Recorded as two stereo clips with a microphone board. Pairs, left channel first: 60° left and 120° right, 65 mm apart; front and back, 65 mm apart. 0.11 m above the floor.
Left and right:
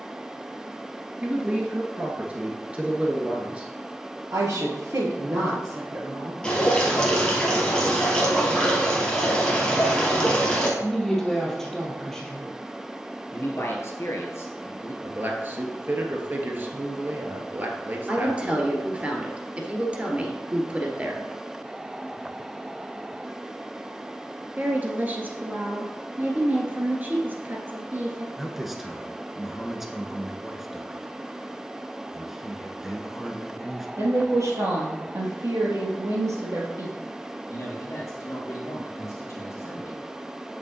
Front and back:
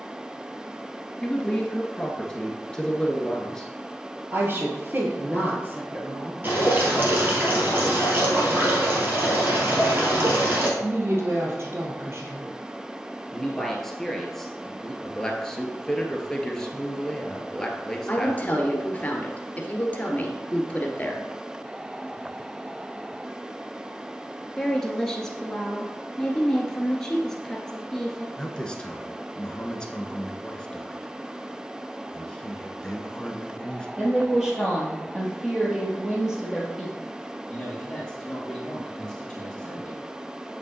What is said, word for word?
He would leave her property to the widow Lunt. "I should think not," said their mother. "Immediately after dark, I should hope." "You knew by experience." A black suit fitted her figure smoothly, and a black lace hat. "I will tell you who found it, if you will tell me who put it there." "Very delicious pulau, maybe made from the cheapest cuts of beef." At this time, Muhammad's unborn wife died, and he had then hardly anything. Then they pushed on, and fear gave wings to their feet. You know, the cadets did not really want to constitute a society.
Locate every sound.
1.2 s a woman speaking: 70° right, 1.4 m
4.3 s a woman speaking: 135° right, 2.5 m
6.4 s dripping: 135° left, 2.5 m
10.8 s a woman speaking: 145° left, 2.5 m
13.3 s a man speaking: 85° left, 1.8 m
15.0 s a man speaking: 75° right, 1.5 m
18.1 s a woman speaking: 55° right, 1.6 m
24.6 s a woman speaking: 75° right, 1.7 m
28.4 s a man speaking: 40° right, 1.1 m
34.0 s a woman speaking: 100° right, 2.5 m
37.5 s a man speaking: 80° left, 2.5 m